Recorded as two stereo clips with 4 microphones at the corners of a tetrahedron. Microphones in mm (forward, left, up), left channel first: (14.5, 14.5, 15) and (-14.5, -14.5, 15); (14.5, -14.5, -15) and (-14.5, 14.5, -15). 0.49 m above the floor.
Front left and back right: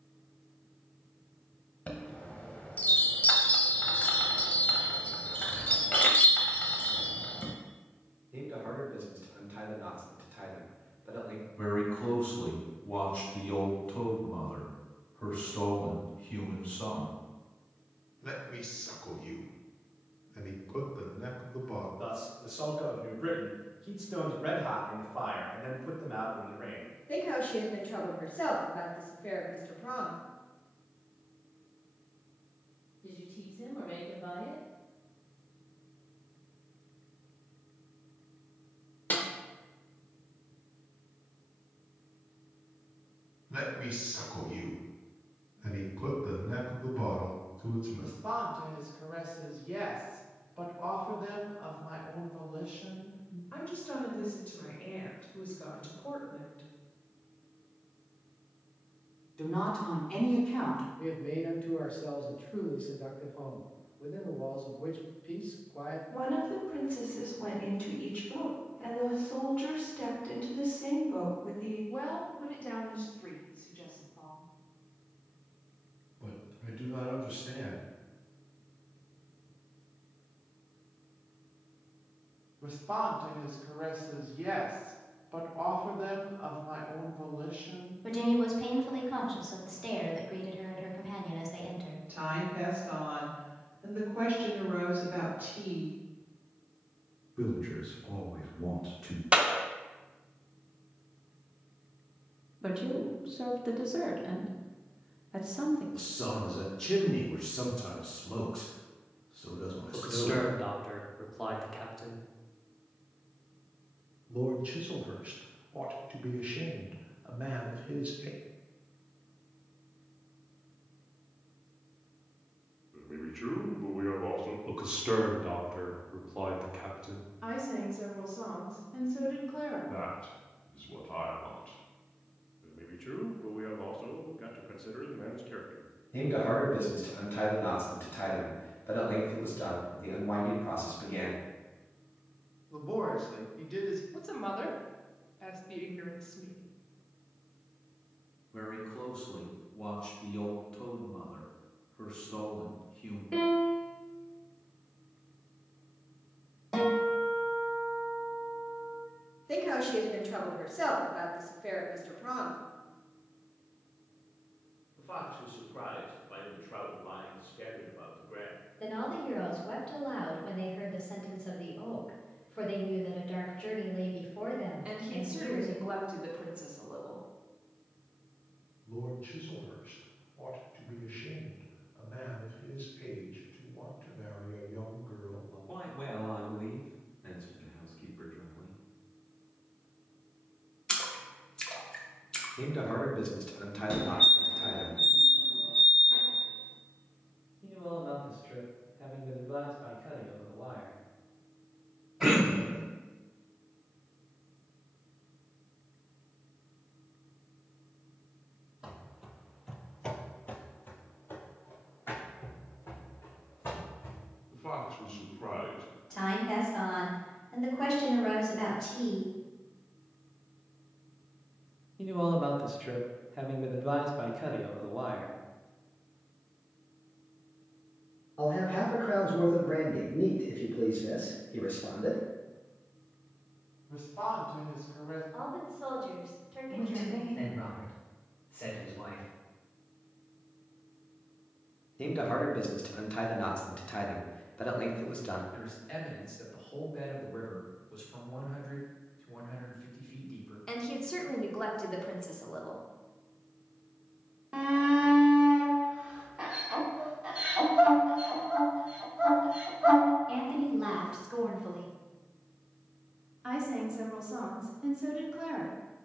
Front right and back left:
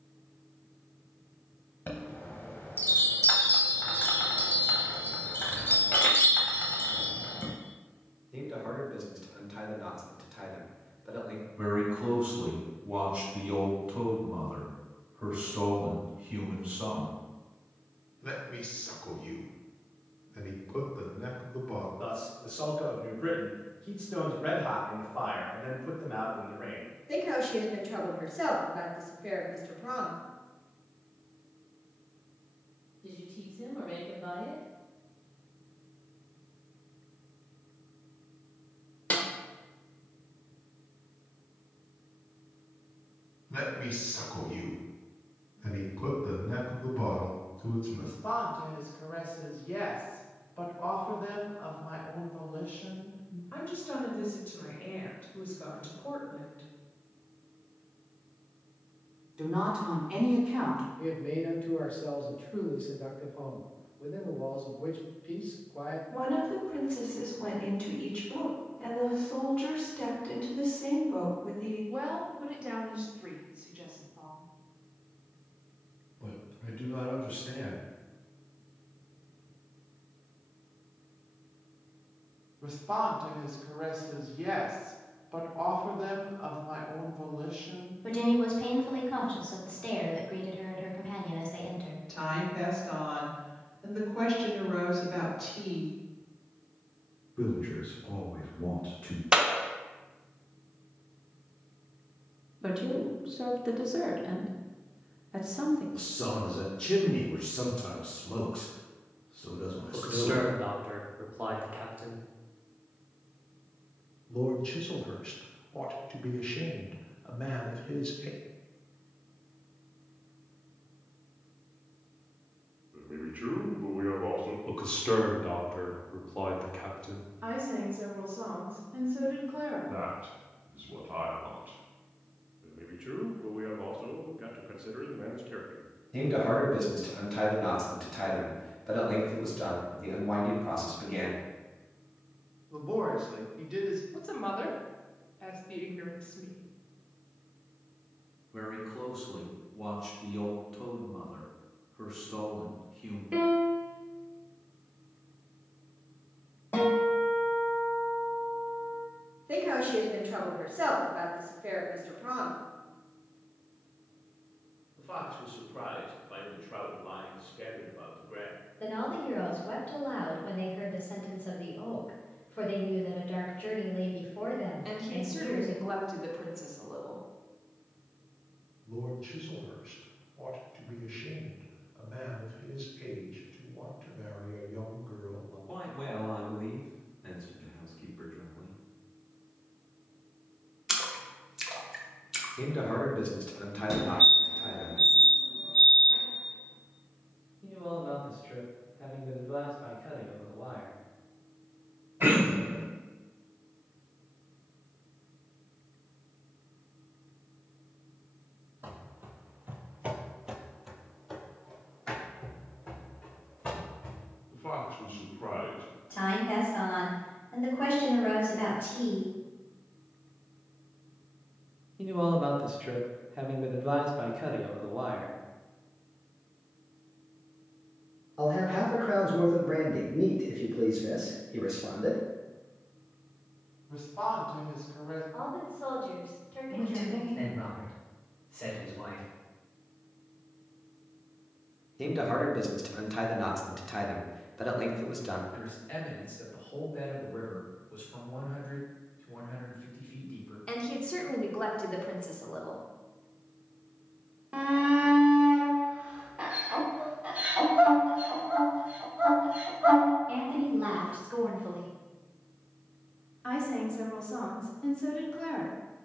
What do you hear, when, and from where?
1.9 s a chime: 10° right, 0.7 m
8.3 s a man speaking: 145° right, 1.1 m
11.6 s a man speaking: 85° left, 1.2 m
18.2 s a man speaking: 15° right, 0.9 m
22.0 s a man speaking: 65° right, 1.3 m
27.1 s a woman speaking: 40° left, 1.1 m
33.0 s a woman speaking: 15° left, 1.0 m
39.1 s a snare drum: straight ahead, 0.6 m
43.5 s a man speaking: 85° right, 2.0 m
48.0 s a woman speaking: 70° right, 1.7 m
53.5 s a woman speaking: 5° right, 1.7 m
59.4 s a woman speaking: 90° left, 1.2 m
61.0 s a man speaking: straight ahead, 1.0 m
66.1 s a woman speaking: straight ahead, 1.9 m
71.9 s a woman speaking: 80° left, 1.0 m
76.2 s a man speaking: 80° right, 2 m
82.6 s a woman speaking: 155° right, 1.1 m
88.0 s a woman speaking: 50° right, 1.1 m
92.1 s a woman speaking: 125° right, 1.8 m
97.4 s a man speaking: 45° right, 1.2 m
99.3 s a clap: 175° right, 0.5 m
102.6 s a woman speaking: straight behind, 0.7 m
105.9 s a man speaking: 15° right, 0.8 m
109.9 s a man speaking: 130° left, 0.9 m
114.3 s a man speaking: 105° right, 0.9 m
122.9 s a man speaking: 135° left, 0.9 m
124.7 s a man speaking: 85° right, 0.9 m
127.4 s a woman speaking: 140° left, 0.9 m
129.9 s a man speaking: 105° left, 1.1 m
132.6 s a man speaking: 105° left, 0.7 m
136.1 s a man speaking: 30° left, 1.7 m
142.7 s a man speaking: 115° left, 0.9 m
144.1 s a woman speaking: 20° right, 0.7 m
148.5 s a man speaking: 40° left, 1.0 m
153.3 s a piano: 95° left, 1.1 m
156.7 s a guitar: 35° right, 1.9 m
159.5 s a woman speaking: 145° left, 1.1 m
165.0 s a man speaking: 20° left, 1.6 m
168.8 s a woman speaking: 20° right, 1.3 m
174.8 s a woman speaking: 145° right, 1.0 m
178.8 s a man speaking: 30° left, 1.9 m
185.7 s a man speaking: 5° left, 1.5 m
190.9 s a splash: 75° left, 0.6 m
192.6 s a man speaking: 15° right, 0.9 m
193.9 s a fire alarm: 45° left, 1.6 m
197.6 s a man speaking: 90° right, 1.4 m
202.2 s throat clearing: 145° left, 1.7 m
208.8 s running footsteps: 155° left, 0.9 m; by 214.3 s 15° left, 2 m
214.5 s a man speaking: 25° right, 1.0 m
216.1 s a woman speaking: 35° right, 2 m
222.0 s a man speaking: 150° left, 0.7 m
228.4 s a man speaking: 40° left, 1.4 m
233.9 s a woman speaking: 20° left, 2 m
235.3 s a woman speaking: 70° right, 1.8 m
236.7 s a man speaking: 10° left, 2 m
242.0 s a man speaking: 45° left, 0.7 m
245.5 s a man speaking: 20° right, 1.3 m
250.7 s a woman speaking: 15° right, 0.8 m
254.5 s a shout: 175° left, 0.9 m
260.3 s a woman speaking: 160° left, 1.1 m
263.4 s a woman speaking: 80° right, 0.9 m